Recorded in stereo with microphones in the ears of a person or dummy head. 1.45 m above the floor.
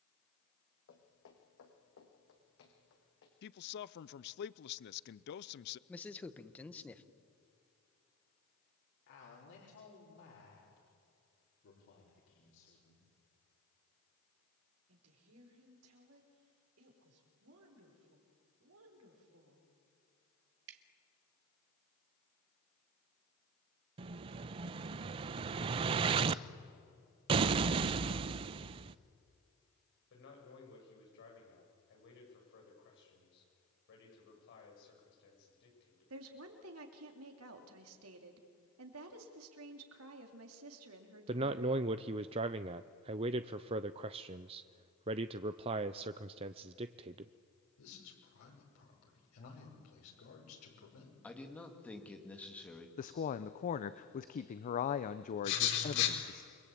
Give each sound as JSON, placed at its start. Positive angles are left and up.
{"t": 0.9, "sound": "footsteps", "side_deg": 70, "distance_m": 4.0}
{"t": 3.4, "sound": "a man speaking", "side_deg": 55, "distance_m": 0.6}
{"t": 5.9, "sound": "a man speaking", "side_deg": 10, "distance_m": 1.2}
{"t": 9.1, "sound": "a man speaking", "side_deg": 70, "distance_m": 5.0}
{"t": 14.9, "sound": "a woman speaking", "side_deg": -80, "distance_m": 6.0}
{"t": 20.7, "sound": "dripping", "side_deg": -70, "distance_m": 1.2}
{"t": 24.0, "sound": "an explosion", "side_deg": -30, "distance_m": 0.5}
{"t": 30.1, "sound": "a man speaking", "side_deg": 60, "distance_m": 7.0}
{"t": 36.1, "sound": "a woman speaking", "side_deg": -85, "distance_m": 3.0}
{"t": 41.3, "sound": "a man speaking", "side_deg": -30, "distance_m": 0.5}
{"t": 47.8, "sound": "a man speaking", "side_deg": 85, "distance_m": 6.0}
{"t": 51.2, "sound": "a man speaking", "side_deg": 10, "distance_m": 2.0}
{"t": 53.0, "sound": "a woman speaking", "side_deg": 40, "distance_m": 0.7}
{"t": 55.4, "sound": "writing", "side_deg": 65, "distance_m": 4.0}